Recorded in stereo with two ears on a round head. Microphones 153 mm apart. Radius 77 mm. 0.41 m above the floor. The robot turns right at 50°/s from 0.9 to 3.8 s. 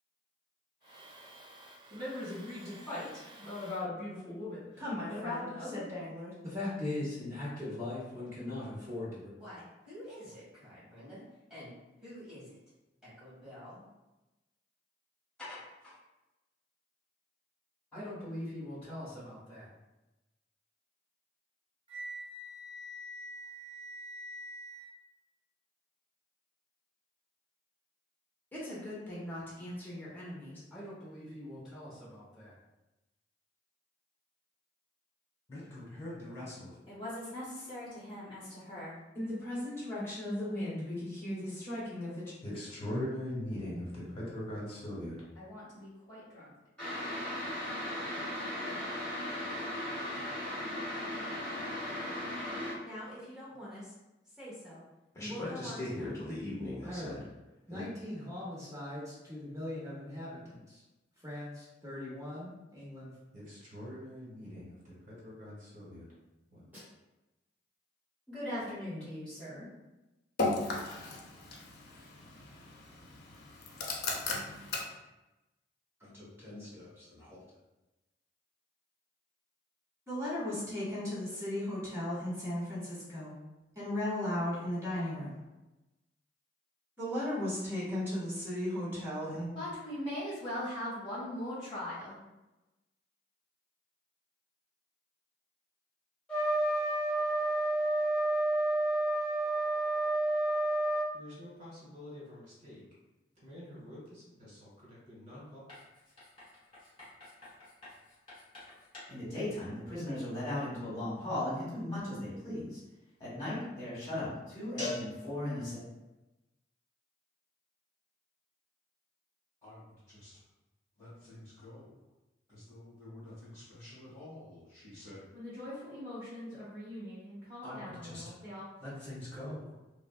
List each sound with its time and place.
1.9 s a woman speaking: 55° right, 1.7 m; by 5.8 s 40° left, 1.7 m
4.8 s a woman speaking: 15° right (ahead or behind), 0.8 m
6.4 s a man speaking: 15° right (ahead or behind), 0.9 m
9.4 s a woman speaking: 5° right (ahead or behind), 1.8 m
15.4 s dishes clattering: 5° left (ahead or behind), 1.4 m
17.9 s a man speaking: 10° left (ahead or behind), 1.9 m
21.9 s a flute: 35° right (ahead or behind), 0.6 m
28.5 s a woman speaking: 10° left (ahead or behind), 0.8 m
30.7 s a man speaking: 5° right (ahead or behind), 0.9 m
35.5 s a man speaking: 15° left (ahead or behind), 1.2 m
36.9 s a woman speaking: 30° left (ahead or behind), 1.4 m
39.1 s a woman speaking: 15° left (ahead or behind), 1.3 m
42.4 s a man speaking: 35° left (ahead or behind), 1.0 m
45.4 s a woman speaking: 20° left (ahead or behind), 1.8 m
46.8 s boiling: 10° left (ahead or behind), 1.3 m
52.8 s a woman speaking: 5° right (ahead or behind), 0.8 m
55.1 s a man speaking: 20° left (ahead or behind), 0.8 m
56.8 s a man speaking: 20° right (ahead or behind), 0.8 m
63.3 s a man speaking: 45° right (ahead or behind), 1.2 m
66.7 s a snare drum: 10° right (ahead or behind), 1.3 m
68.3 s a woman speaking: 5° left (ahead or behind), 1.5 m
70.4 s dripping: 60° left (ahead or behind), 0.6 m
76.0 s a man speaking: 15° right (ahead or behind), 1.1 m
80.1 s a woman speaking: 20° right (ahead or behind), 1.3 m
87.0 s a woman speaking: 10° right (ahead or behind), 1.3 m
89.5 s a woman speaking: 25° left (ahead or behind), 1.7 m
96.3 s a trumpet: 5° left (ahead or behind), 1.1 m
101.1 s a man speaking: 40° right (ahead or behind), 1.5 m
105.7 s writing: 30° left (ahead or behind), 1.8 m
109.1 s a man speaking: 20° left (ahead or behind), 1.4 m
114.8 s a cowbell: 25° left (ahead or behind), 1.7 m
119.6 s a man speaking: 20° left (ahead or behind), 1.8 m
125.3 s a woman speaking: 20° right (ahead or behind), 0.9 m
127.6 s a man speaking: 10° left (ahead or behind), 1.9 m